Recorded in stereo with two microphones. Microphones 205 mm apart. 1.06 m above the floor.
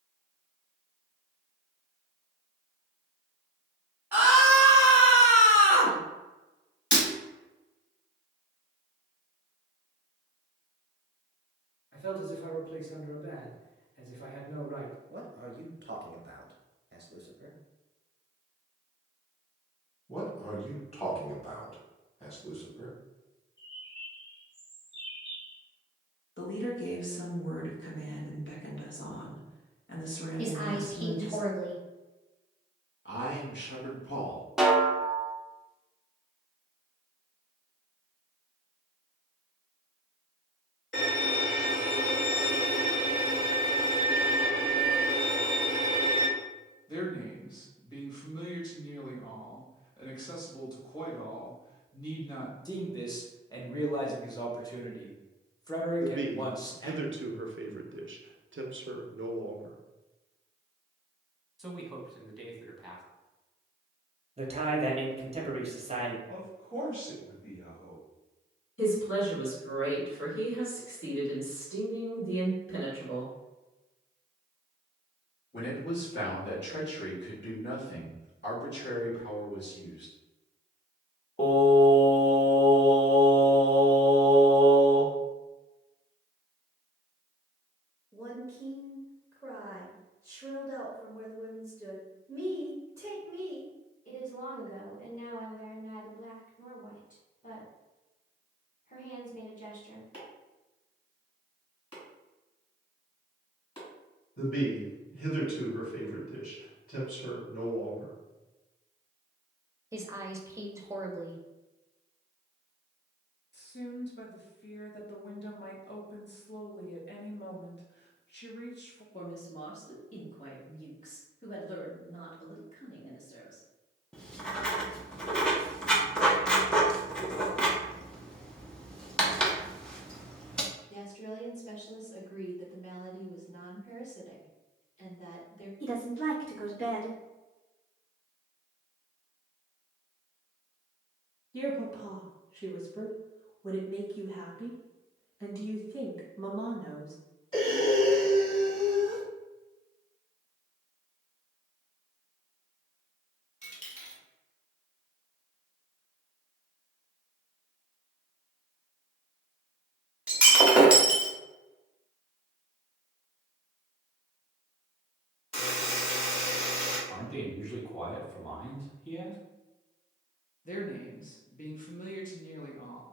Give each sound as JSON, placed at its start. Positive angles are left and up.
{"t": 4.1, "sound": "a scream", "side_deg": -10, "distance_m": 0.7}
{"t": 6.9, "sound": "breaking glass", "side_deg": 65, "distance_m": 0.9}
{"t": 11.9, "sound": "a man speaking", "side_deg": 60, "distance_m": 1.4}
{"t": 15.1, "sound": "a man speaking", "side_deg": -55, "distance_m": 0.8}
{"t": 20.1, "sound": "a man speaking", "side_deg": 30, "distance_m": 1.7}
{"t": 23.6, "sound": "a bird", "side_deg": 65, "distance_m": 1.7}
{"t": 26.4, "sound": "a woman speaking", "side_deg": 70, "distance_m": 1.1}
{"t": 30.4, "sound": "a woman speaking", "side_deg": 35, "distance_m": 1.7}
{"t": 33.0, "sound": "a man speaking", "side_deg": 65, "distance_m": 1.1}
{"t": 34.6, "sound": "a snare drum", "side_deg": -5, "distance_m": 0.5}
{"t": 40.9, "sound": "a violin", "side_deg": 80, "distance_m": 1.8}
{"t": 46.9, "sound": "a man speaking", "side_deg": 20, "distance_m": 1.1}
{"t": 52.6, "sound": "a man speaking", "side_deg": 20, "distance_m": 0.8}
{"t": 56.0, "sound": "a man speaking", "side_deg": -75, "distance_m": 0.5}
{"t": 61.6, "sound": "a man speaking", "side_deg": 0, "distance_m": 0.8}
{"t": 64.4, "sound": "a man speaking", "side_deg": -30, "distance_m": 0.7}
{"t": 66.3, "sound": "a man speaking", "side_deg": 75, "distance_m": 1.8}
{"t": 68.8, "sound": "a woman speaking", "side_deg": 85, "distance_m": 1.7}
{"t": 75.5, "sound": "a man speaking", "side_deg": 60, "distance_m": 1.4}
{"t": 81.4, "sound": "singing", "side_deg": 40, "distance_m": 1.2}
{"t": 88.1, "sound": "a woman speaking", "side_deg": 10, "distance_m": 0.8}
{"t": 94.0, "sound": "a woman speaking", "side_deg": 40, "distance_m": 1.3}
{"t": 100.1, "sound": "chopping", "side_deg": 25, "distance_m": 1.7}
{"t": 104.4, "sound": "a man speaking", "side_deg": 45, "distance_m": 1.7}
{"t": 109.9, "sound": "a woman speaking", "side_deg": -15, "distance_m": 0.6}
{"t": 113.5, "sound": "a woman speaking", "side_deg": 60, "distance_m": 0.8}
{"t": 119.1, "sound": "a woman speaking", "side_deg": 40, "distance_m": 0.9}
{"t": 124.1, "sound": "writing", "side_deg": 5, "distance_m": 0.5}
{"t": 130.9, "sound": "a woman speaking", "side_deg": 35, "distance_m": 1.1}
{"t": 135.8, "sound": "a woman speaking", "side_deg": 75, "distance_m": 1.2}
{"t": 141.5, "sound": "a woman speaking", "side_deg": 15, "distance_m": 1.3}
{"t": 147.5, "sound": "breathing", "side_deg": 25, "distance_m": 1.4}
{"t": 153.6, "sound": "a dropped coin", "side_deg": 35, "distance_m": 0.8}
{"t": 160.3, "sound": "breaking glass", "side_deg": -5, "distance_m": 0.8}
{"t": 165.5, "sound": "a buzzer", "side_deg": 30, "distance_m": 1.5}
{"t": 167.1, "sound": "a man speaking", "side_deg": 35, "distance_m": 1.7}
{"t": 170.7, "sound": "a man speaking", "side_deg": 40, "distance_m": 0.5}